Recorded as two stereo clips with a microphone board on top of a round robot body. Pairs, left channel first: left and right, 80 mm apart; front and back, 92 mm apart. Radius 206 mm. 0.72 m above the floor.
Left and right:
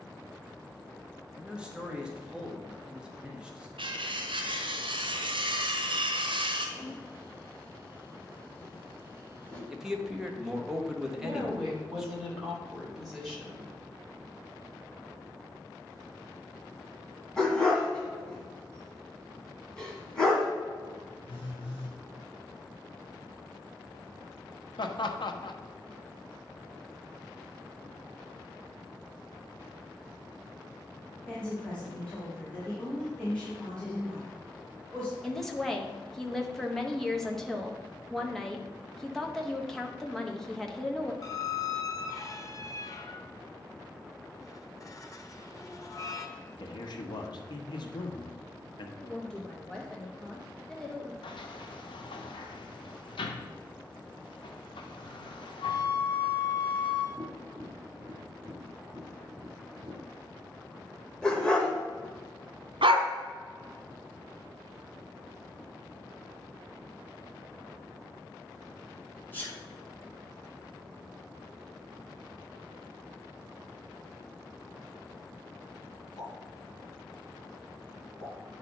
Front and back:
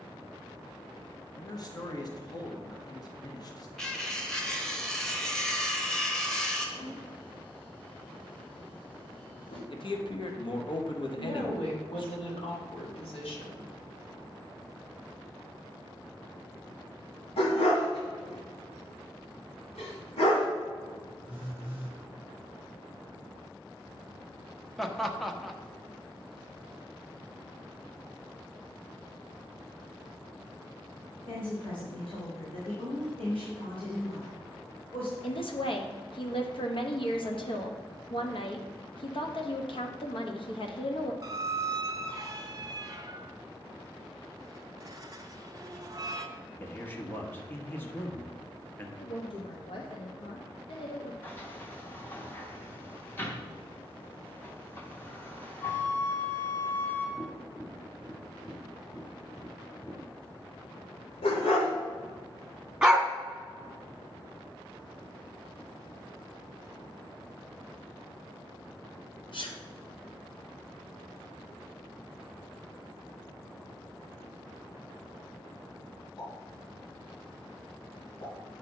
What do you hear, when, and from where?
1.4 s a man speaking: 15° right, 1.5 m
3.8 s cutlery clinking: 85° right, 1.0 m
6.8 s a whoosh: 20° left, 3.5 m
9.7 s a man speaking: 10° right, 1.5 m
11.1 s a woman speaking: straight ahead, 4 m
17.4 s a dog barking: 5° left, 2 m
21.2 s a phone buzzing: 95° left, 0.5 m
24.8 s laughter: 90° left, 1.2 m
31.3 s a woman speaking: 10° left, 3.5 m
35.2 s a woman speaking: 5° left, 1.5 m
41.2 s a squeak: 130° left, 1.0 m
46.6 s a man speaking: 65° left, 1.4 m
49.0 s a woman speaking: 10° left, 1.1 m
51.2 s a sliding door: 70° left, 0.8 m
55.6 s a flute: 75° left, 0.9 m
57.2 s tapping: 70° right, 2.5 m
61.2 s a dog barking: 10° left, 1.2 m
62.8 s a dog barking: 95° right, 1.1 m
69.3 s a sneeze: 25° left, 3 m
76.2 s a pop: 50° left, 3 m